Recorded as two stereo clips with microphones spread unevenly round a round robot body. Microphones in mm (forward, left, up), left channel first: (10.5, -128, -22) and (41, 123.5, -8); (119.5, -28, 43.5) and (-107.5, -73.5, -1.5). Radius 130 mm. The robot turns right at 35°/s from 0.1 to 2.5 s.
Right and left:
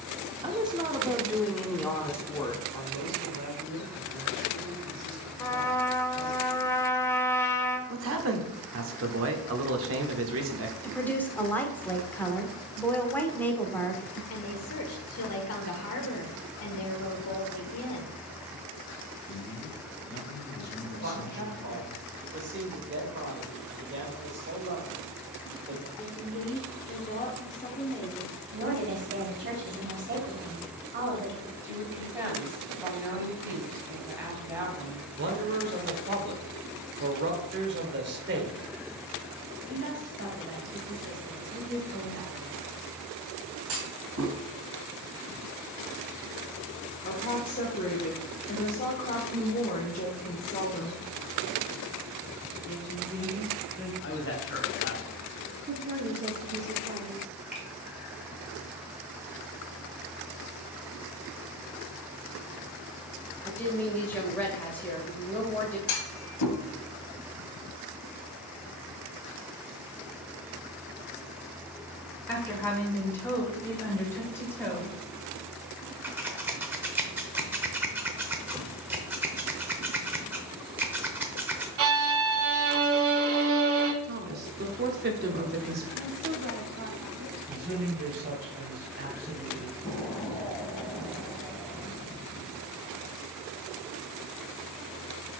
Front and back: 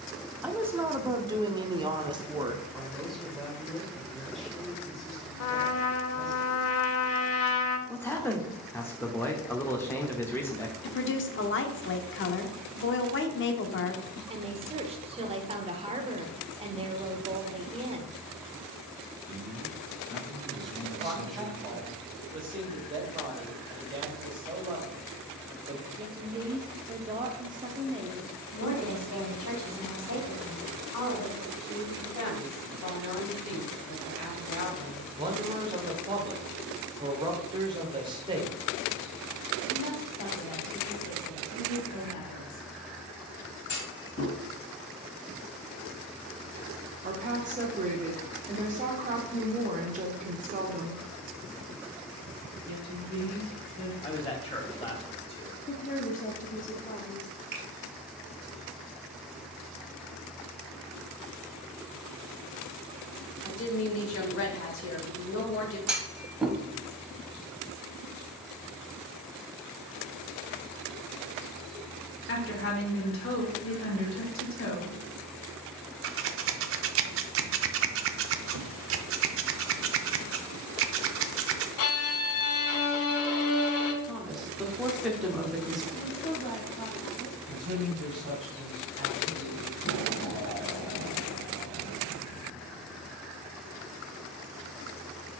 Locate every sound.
0.4 s a woman speaking: 135° left, 0.7 m; by 2.6 s 150° right, 0.7 m
2.7 s a man speaking: 105° left, 1.7 m
5.4 s a trumpet: 20° right, 0.9 m
7.9 s a man speaking: 100° left, 0.9 m
10.8 s a woman speaking: 20° right, 1.0 m
14.3 s a woman speaking: 115° right, 1.2 m
19.3 s a man speaking: 90° right, 1.5 m
20.9 s a man speaking: 130° left, 1.9 m
26.0 s a woman speaking: 135° right, 0.8 m
28.5 s a woman speaking: 35° left, 2.5 m
31.6 s a woman speaking: straight ahead, 2.5 m
35.2 s a man speaking: 130° left, 1.2 m
39.7 s a woman speaking: 55° left, 2.5 m
43.7 s a clunk: 65° left, 2.5 m
47.0 s a woman speaking: 140° right, 1.0 m
52.6 s a woman speaking: 35° left, 2.5 m
54.0 s a man speaking: 55° right, 2 m
55.7 s a woman speaking: 50° left, 0.9 m
57.5 s a finger snap: 170° left, 1.6 m
63.4 s a woman speaking: 15° right, 2 m
65.9 s a clunk: 85° right, 1.3 m
72.3 s a woman speaking: 20° right, 2 m
76.0 s scissors: 165° left, 0.5 m
81.8 s a violin: 45° left, 1.1 m
84.0 s a woman speaking: 115° left, 0.9 m
85.9 s a woman speaking: 75° left, 1.1 m
87.5 s a man speaking: 140° left, 2.5 m
89.8 s an explosion: 25° right, 2 m